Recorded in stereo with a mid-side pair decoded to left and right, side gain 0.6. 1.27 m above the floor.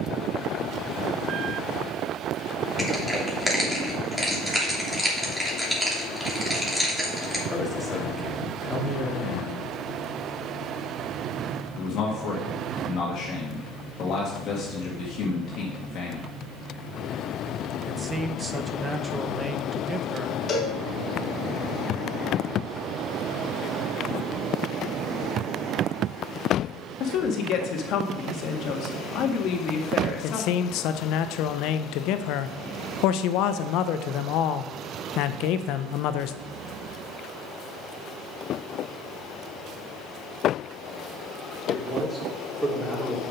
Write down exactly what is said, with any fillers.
He was not afraid, and not ashamed. The last vestige of the human taint vanished. It seemed such a natural name to give her. As soon as he gets his company, said Joseph, I believe the affair is... It seemed such a natural name to give her, for she was a mother to them all, and gave them a mother's...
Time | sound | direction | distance
2.8 | crushing | 5° right | 3 m
7.5 | a man speaking | 5° right | 3 m
11.8 | a man speaking | 55° left | 1.8 m
17.9 | a man speaking | 20° right | 1.2 m
20.5 | a cowbell | 40° left | 2.5 m
27.0 | a woman speaking | 55° left | 1.7 m
30.2 | a man speaking | 70° left | 0.7 m
41.7 | a man speaking | 10° right | 4 m